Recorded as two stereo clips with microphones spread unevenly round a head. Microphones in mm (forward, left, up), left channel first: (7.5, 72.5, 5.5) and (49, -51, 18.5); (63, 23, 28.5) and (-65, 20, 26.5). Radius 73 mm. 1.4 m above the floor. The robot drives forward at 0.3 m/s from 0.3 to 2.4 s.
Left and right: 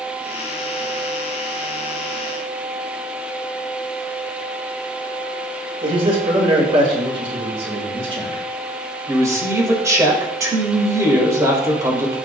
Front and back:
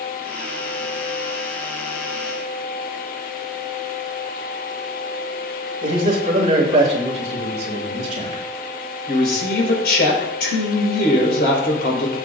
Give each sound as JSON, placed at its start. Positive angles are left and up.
{"t": 5.8, "sound": "a man speaking", "azimuth_deg": -130, "distance_m": 2.5}
{"t": 9.1, "sound": "a man speaking", "azimuth_deg": 0, "distance_m": 4.5}